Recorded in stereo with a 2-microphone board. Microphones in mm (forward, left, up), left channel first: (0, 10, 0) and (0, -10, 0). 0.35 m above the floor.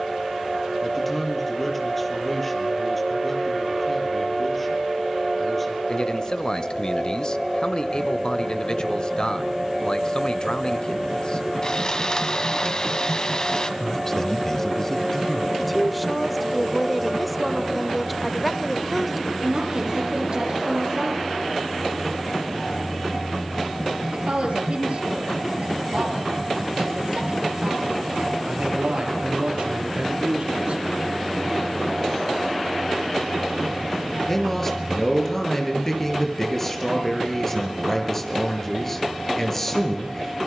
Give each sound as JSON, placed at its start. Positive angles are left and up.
{"t": 0.8, "sound": "a man speaking", "side_deg": 5, "distance_m": 7.0}
{"t": 5.9, "sound": "a man speaking", "side_deg": 40, "distance_m": 1.7}
{"t": 11.6, "sound": "sawing", "side_deg": 40, "distance_m": 1.9}
{"t": 13.8, "sound": "a man speaking", "side_deg": 15, "distance_m": 2.0}
{"t": 15.6, "sound": "a woman speaking", "side_deg": 0, "distance_m": 0.9}
{"t": 19.4, "sound": "a woman speaking", "side_deg": -45, "distance_m": 9.5}
{"t": 24.1, "sound": "a woman speaking", "side_deg": -70, "distance_m": 8.0}
{"t": 28.5, "sound": "a man speaking", "side_deg": -75, "distance_m": 8.0}
{"t": 34.3, "sound": "a man speaking", "side_deg": 15, "distance_m": 6.0}